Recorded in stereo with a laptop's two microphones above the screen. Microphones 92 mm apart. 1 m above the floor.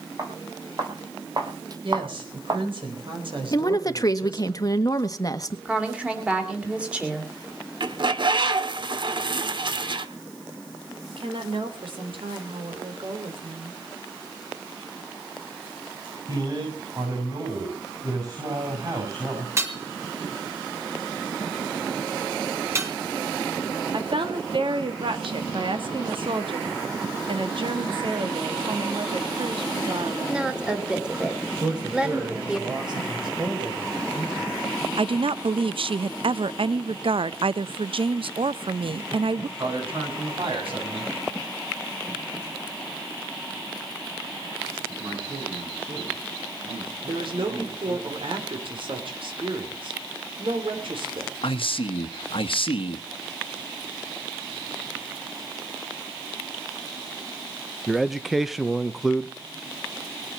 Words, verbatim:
Yes, Princeton, font-sized. In one of the trees, we came to an enormous nest. Carling shrank back into his chair. Cannot know for some time how it will go with me. He lived on a knoll with a small house. I found the Ferry of Ratchet by asking a soldier and a German sailor coming with a French provider. Not a bit of it. Let me repeat it. I do not believe she had ever any regard either for James or for me, and I would thought her turn from the fire suddenly. There is no before or after to such experience. No retrospect. I see. I see. Your education will include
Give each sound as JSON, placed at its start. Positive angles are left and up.
{"t": 0.2, "sound": "footsteps", "side_deg": -50, "distance_m": 2.5}
{"t": 1.8, "sound": "a woman speaking", "side_deg": -65, "distance_m": 4.5}
{"t": 3.5, "sound": "a woman speaking", "side_deg": 40, "distance_m": 1.5}
{"t": 5.7, "sound": "a woman speaking", "side_deg": -15, "distance_m": 2.5}
{"t": 7.8, "sound": "a bird", "side_deg": -60, "distance_m": 1.2}
{"t": 11.1, "sound": "a woman speaking", "side_deg": -65, "distance_m": 3.5}
{"t": 16.3, "sound": "a man speaking", "side_deg": -40, "distance_m": 7.5}
{"t": 19.6, "sound": "hammering", "side_deg": -25, "distance_m": 3.5}
{"t": 23.9, "sound": "a woman speaking", "side_deg": -65, "distance_m": 1.9}
{"t": 30.3, "sound": "a woman speaking", "side_deg": -10, "distance_m": 3.0}
{"t": 31.6, "sound": "a man speaking", "side_deg": -55, "distance_m": 5.5}
{"t": 35.0, "sound": "a woman speaking", "side_deg": -70, "distance_m": 0.6}
{"t": 39.6, "sound": "a man speaking", "side_deg": -70, "distance_m": 9.5}
{"t": 44.9, "sound": "a man speaking", "side_deg": -70, "distance_m": 6.5}
{"t": 47.1, "sound": "a man speaking", "side_deg": -65, "distance_m": 4.0}
{"t": 51.4, "sound": "a man speaking", "side_deg": 70, "distance_m": 1.0}
{"t": 57.9, "sound": "a man speaking", "side_deg": 0, "distance_m": 0.9}